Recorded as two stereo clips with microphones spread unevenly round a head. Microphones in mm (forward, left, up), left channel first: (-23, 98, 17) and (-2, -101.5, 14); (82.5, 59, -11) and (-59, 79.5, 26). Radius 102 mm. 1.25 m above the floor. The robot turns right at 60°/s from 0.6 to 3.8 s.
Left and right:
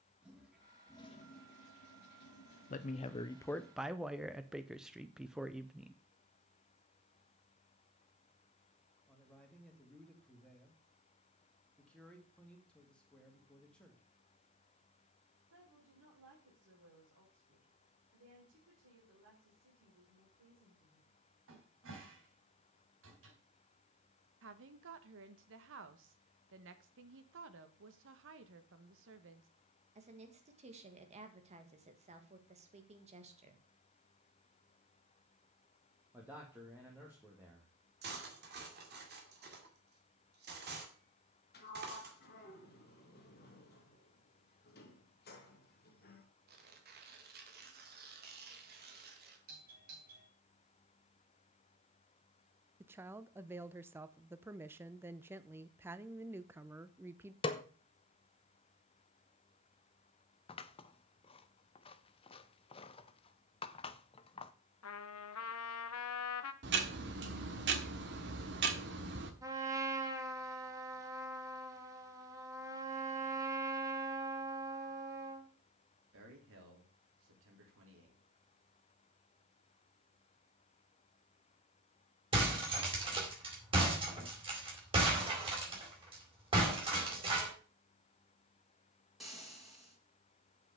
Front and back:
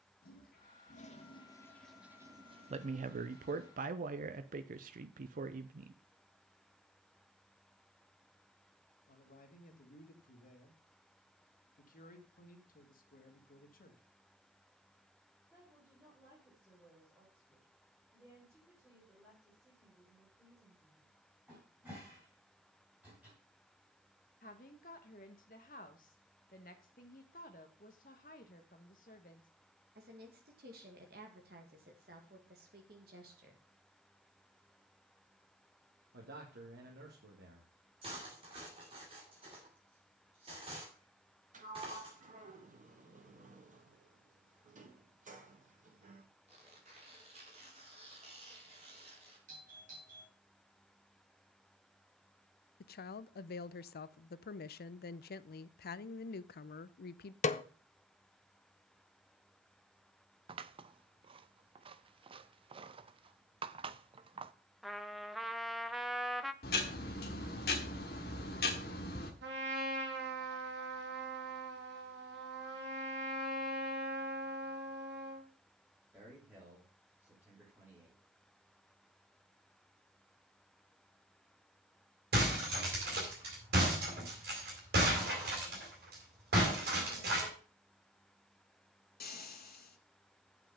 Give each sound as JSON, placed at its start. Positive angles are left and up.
{"t": 0.2, "sound": "a toilet flushing", "azimuth_deg": 0, "distance_m": 1.5}
{"t": 2.7, "sound": "a man speaking", "azimuth_deg": 125, "distance_m": 0.6}
{"t": 9.1, "sound": "a man speaking", "azimuth_deg": 10, "distance_m": 2.0}
{"t": 15.5, "sound": "a woman speaking", "azimuth_deg": -100, "distance_m": 4.0}
{"t": 21.5, "sound": "a cupboard door", "azimuth_deg": -110, "distance_m": 3.5}
{"t": 24.4, "sound": "a woman speaking", "azimuth_deg": -55, "distance_m": 1.2}
{"t": 29.9, "sound": "a woman speaking", "azimuth_deg": -140, "distance_m": 1.8}
{"t": 36.1, "sound": "a man speaking", "azimuth_deg": -165, "distance_m": 1.8}
{"t": 38.0, "sound": "cutlery clinking", "azimuth_deg": -125, "distance_m": 2.5}
{"t": 41.5, "sound": "a sliding door", "azimuth_deg": 140, "distance_m": 1.9}
{"t": 46.5, "sound": "tearing paper", "azimuth_deg": -125, "distance_m": 2.0}
{"t": 49.5, "sound": "a doorbell", "azimuth_deg": -130, "distance_m": 4.5}
{"t": 52.8, "sound": "a woman speaking", "azimuth_deg": -5, "distance_m": 0.5}
{"t": 57.4, "sound": "a snare drum", "azimuth_deg": 30, "distance_m": 0.7}
{"t": 60.5, "sound": "scissors", "azimuth_deg": 155, "distance_m": 0.5}
{"t": 64.8, "sound": "a trumpet", "azimuth_deg": 80, "distance_m": 0.8}
{"t": 66.6, "sound": "ticking", "azimuth_deg": -50, "distance_m": 1.3}
{"t": 69.4, "sound": "a trumpet", "azimuth_deg": -155, "distance_m": 1.6}
{"t": 76.1, "sound": "a man speaking", "azimuth_deg": -105, "distance_m": 3.5}
{"t": 82.3, "sound": "breaking glass", "azimuth_deg": -150, "distance_m": 4.5}
{"t": 89.2, "sound": "frying", "azimuth_deg": 5, "distance_m": 2.5}